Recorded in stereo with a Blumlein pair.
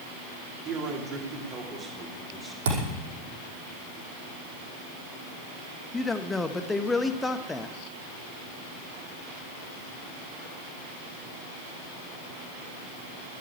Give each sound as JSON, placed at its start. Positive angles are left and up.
{"t": 0.7, "sound": "a man speaking", "azimuth_deg": -30, "distance_m": 3.5}
{"t": 2.6, "sound": "a thud", "azimuth_deg": -60, "distance_m": 6.0}
{"t": 5.9, "sound": "a man speaking", "azimuth_deg": 10, "distance_m": 1.2}